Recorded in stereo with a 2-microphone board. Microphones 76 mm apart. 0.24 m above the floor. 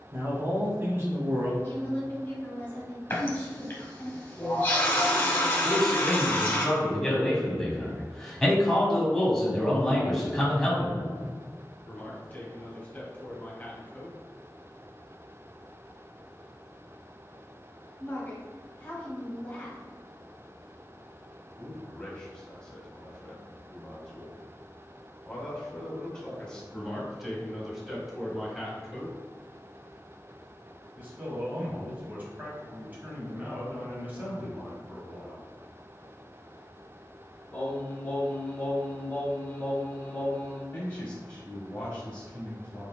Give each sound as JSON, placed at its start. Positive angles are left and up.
{"t": 0.1, "sound": "a man speaking", "side_deg": -30, "distance_m": 1.3}
{"t": 1.6, "sound": "a woman speaking", "side_deg": 30, "distance_m": 1.0}
{"t": 3.1, "sound": "a running tap", "side_deg": 30, "distance_m": 0.9}
{"t": 5.7, "sound": "a man speaking", "side_deg": 5, "distance_m": 1.5}
{"t": 11.8, "sound": "a man speaking", "side_deg": 25, "distance_m": 1.1}
{"t": 18.0, "sound": "a woman speaking", "side_deg": 25, "distance_m": 1.2}
{"t": 21.6, "sound": "a man speaking", "side_deg": 10, "distance_m": 1.1}
{"t": 26.7, "sound": "a man speaking", "side_deg": -5, "distance_m": 1.0}
{"t": 31.0, "sound": "a man speaking", "side_deg": -25, "distance_m": 1.1}
{"t": 37.5, "sound": "singing", "side_deg": 20, "distance_m": 1.1}
{"t": 40.7, "sound": "a man speaking", "side_deg": 20, "distance_m": 1.0}